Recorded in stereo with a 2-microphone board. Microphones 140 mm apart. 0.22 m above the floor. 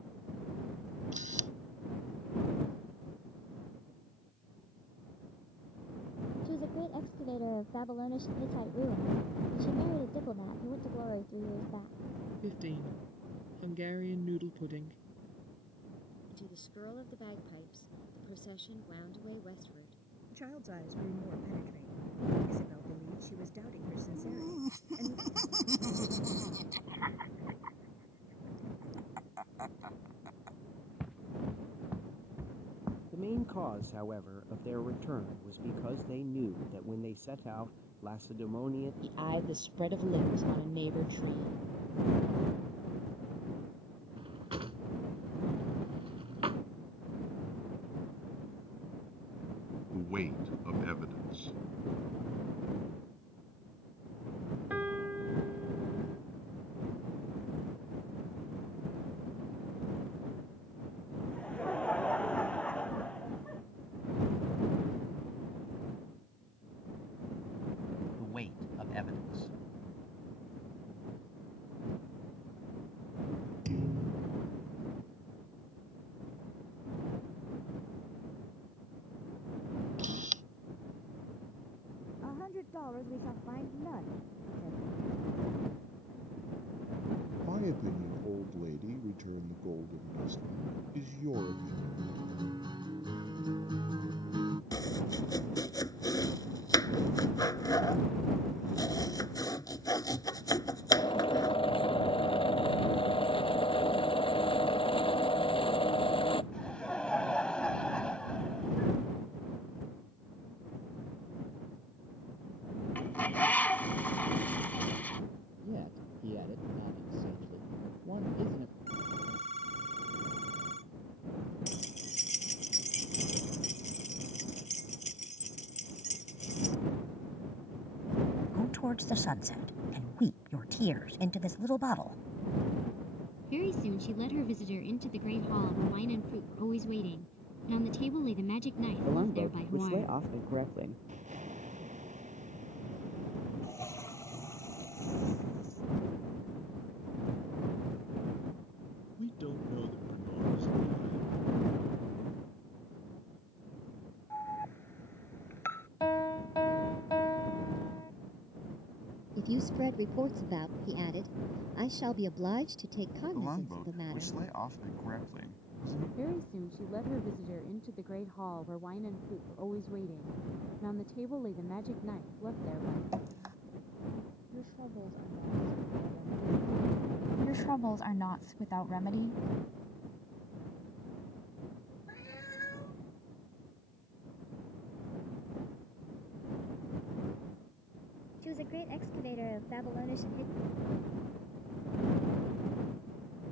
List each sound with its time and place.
1.1 s a camera shutter: 60° right (ahead or behind)
6.5 s a woman speaking: 35° left (ahead or behind)
12.4 s a woman speaking: 65° right (ahead or behind)
16.3 s a woman speaking: 35° left (ahead or behind)
20.3 s a woman speaking: 20° right (ahead or behind)
24.1 s laughter: 20° right (ahead or behind)
31.0 s footsteps: centre (ahead or behind); by 34.0 s 25° right (ahead or behind)
33.1 s a man speaking: 15° right (ahead or behind)
39.0 s a woman speaking: 30° right (ahead or behind)
44.2 s a drawer: 45° right (ahead or behind)
49.9 s a man speaking: 10° right (ahead or behind)
54.7 s a piano: 10° right (ahead or behind)
61.3 s laughter: 10° left (ahead or behind)
68.2 s a man speaking: 5° left (ahead or behind)
73.7 s a thud: 65° right (ahead or behind)
80.0 s a camera shutter: 60° right (ahead or behind)
82.2 s a woman speaking: 15° left (ahead or behind)
87.5 s a man speaking: 60° right (ahead or behind)
91.3 s a guitar: 35° right (ahead or behind)
94.7 s chopping: 25° left (ahead or behind)
100.9 s a drill: 40° left (ahead or behind)
106.5 s laughter: 5° left (ahead or behind)
113.0 s a bird: 10° left (ahead or behind)
115.6 s a man speaking: 75° right (ahead or behind)
118.9 s a phone ringing: 50° right (ahead or behind)
121.7 s keys jangling: 55° left (ahead or behind)
128.5 s a woman speaking: 15° left (ahead or behind)
133.5 s a woman speaking: 55° left (ahead or behind)
139.1 s a man speaking: 50° right (ahead or behind)
141.1 s an explosion: 60° right (ahead or behind)
143.6 s a toilet flushing: 20° left (ahead or behind)
149.2 s a man speaking: 45° left (ahead or behind)
154.3 s an alarm: 15° left (ahead or behind)
156.0 s a piano: 30° left (ahead or behind)
159.4 s a woman speaking: 30° right (ahead or behind)
163.3 s a man speaking: 20° left (ahead or behind)
166.2 s a woman speaking: 10° left (ahead or behind)
173.1 s dripping: 20° right (ahead or behind)
174.5 s a woman speaking: 75° right (ahead or behind)
177.4 s a woman speaking: 25° left (ahead or behind)
182.1 s a cat meowing: 25° left (ahead or behind)
188.4 s a woman speaking: 20° left (ahead or behind)